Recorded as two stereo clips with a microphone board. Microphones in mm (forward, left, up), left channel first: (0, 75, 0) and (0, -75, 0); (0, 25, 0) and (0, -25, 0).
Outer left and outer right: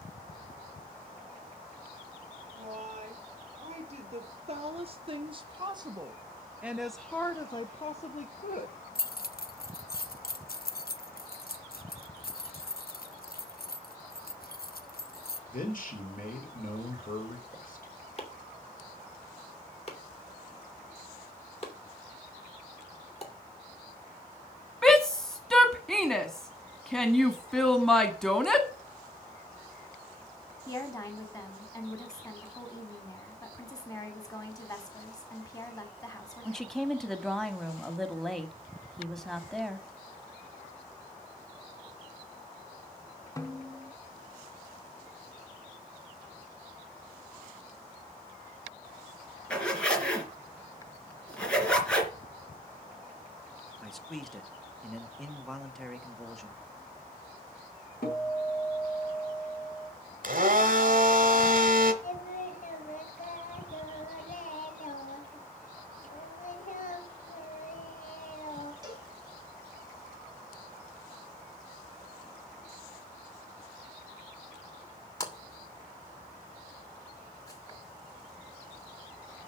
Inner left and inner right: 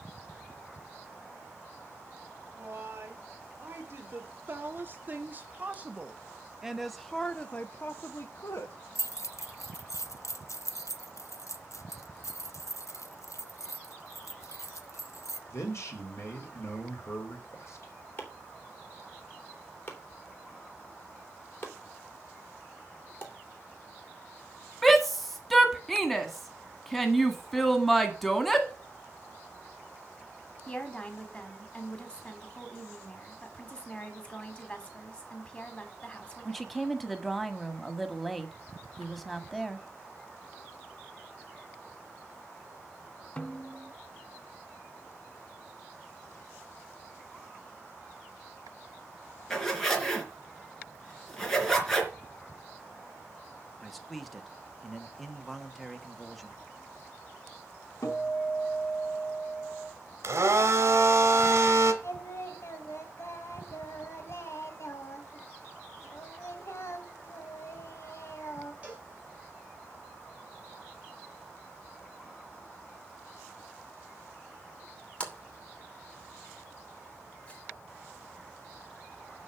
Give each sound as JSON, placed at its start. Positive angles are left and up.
{"t": 2.5, "sound": "a woman speaking", "side_deg": -50, "distance_m": 3.0}
{"t": 8.9, "sound": "keys jangling", "side_deg": 75, "distance_m": 0.7}
{"t": 15.5, "sound": "a man speaking", "side_deg": 60, "distance_m": 3.0}
{"t": 18.2, "sound": "chopping", "side_deg": 40, "distance_m": 3.0}
{"t": 24.8, "sound": "a shout", "side_deg": 5, "distance_m": 1.7}
{"t": 30.7, "sound": "a woman speaking", "side_deg": 25, "distance_m": 2.5}
{"t": 36.5, "sound": "a woman speaking", "side_deg": 5, "distance_m": 1.5}
{"t": 43.4, "sound": "a snare drum", "side_deg": 20, "distance_m": 0.7}
{"t": 49.5, "sound": "a zipper", "side_deg": 5, "distance_m": 3.0}
{"t": 53.8, "sound": "a man speaking", "side_deg": 0, "distance_m": 1.3}
{"t": 58.0, "sound": "a guitar", "side_deg": 70, "distance_m": 4.5}
{"t": 60.2, "sound": "a blender", "side_deg": -60, "distance_m": 1.7}
{"t": 62.0, "sound": "singing", "side_deg": 60, "distance_m": 2.5}
{"t": 68.8, "sound": "a cowbell", "side_deg": -25, "distance_m": 3.5}
{"t": 75.2, "sound": "a splash", "side_deg": 20, "distance_m": 2.5}